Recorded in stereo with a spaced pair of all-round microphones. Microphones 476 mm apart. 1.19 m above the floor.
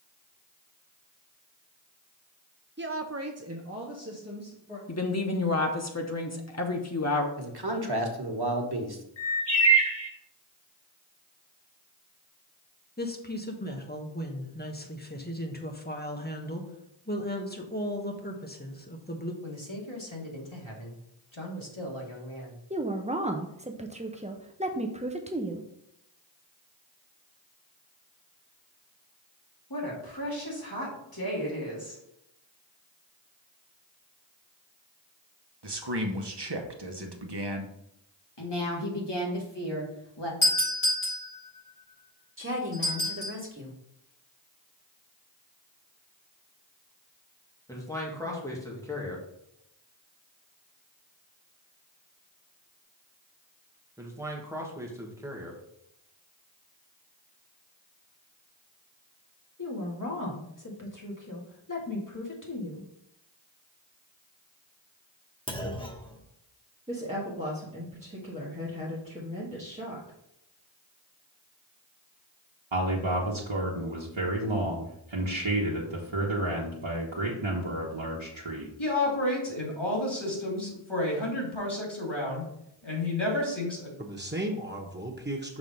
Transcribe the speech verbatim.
He operates in all the systems for even leaving your office for drinks every few hours. In contrast to the wild beast. This piece of metal, when nicely fitted into a file handle, will answer all the purposes of the blue. When the Savior ascended into heaven, John was still a young man. You are wrong, said Petruchio. Let me prove it to you. What a precious hot day it is. The scream was checked as it began. And now he began to fear. Let Shaggy Man to the rescue. It was flying crossways to the carrier. It was flying crossways to the carrier. You were wrong, said Petruchio. Let me prove it to you. Miss Appleblossom in particular had had a tremendous shock. Ali Baba's garden was very long and shaded at the further end by a great number of large trees. He operates in all the systems for a hundred parsecs around, and he never sinks a... From the same envelope he expressed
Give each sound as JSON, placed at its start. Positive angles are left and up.
{"t": 2.8, "sound": "a woman speaking", "side_deg": -25, "distance_m": 0.6}
{"t": 4.9, "sound": "a woman speaking", "side_deg": 35, "distance_m": 0.8}
{"t": 7.4, "sound": "a man speaking", "side_deg": -50, "distance_m": 1.2}
{"t": 9.2, "sound": "a bird", "side_deg": 60, "distance_m": 2.5}
{"t": 13.0, "sound": "a woman speaking", "side_deg": 20, "distance_m": 1.0}
{"t": 19.4, "sound": "a man speaking", "side_deg": 75, "distance_m": 1.6}
{"t": 22.7, "sound": "a woman speaking", "side_deg": -15, "distance_m": 0.6}
{"t": 29.7, "sound": "a woman speaking", "side_deg": 45, "distance_m": 2.5}
{"t": 35.6, "sound": "a man speaking", "side_deg": -55, "distance_m": 1.0}
{"t": 38.4, "sound": "a woman speaking", "side_deg": 60, "distance_m": 2.0}
{"t": 40.4, "sound": "a doorbell", "side_deg": 70, "distance_m": 3.5}
{"t": 42.4, "sound": "a woman speaking", "side_deg": -25, "distance_m": 2.0}
{"t": 47.7, "sound": "a man speaking", "side_deg": 5, "distance_m": 1.8}
{"t": 54.0, "sound": "a man speaking", "side_deg": -5, "distance_m": 1.5}
{"t": 59.6, "sound": "a woman speaking", "side_deg": 40, "distance_m": 1.8}
{"t": 65.5, "sound": "a clunk", "side_deg": 10, "distance_m": 0.8}
{"t": 66.9, "sound": "a woman speaking", "side_deg": -15, "distance_m": 1.3}
{"t": 72.7, "sound": "a man speaking", "side_deg": -70, "distance_m": 1.1}
{"t": 78.8, "sound": "a woman speaking", "side_deg": 75, "distance_m": 2.5}
{"t": 84.0, "sound": "a man speaking", "side_deg": -20, "distance_m": 0.8}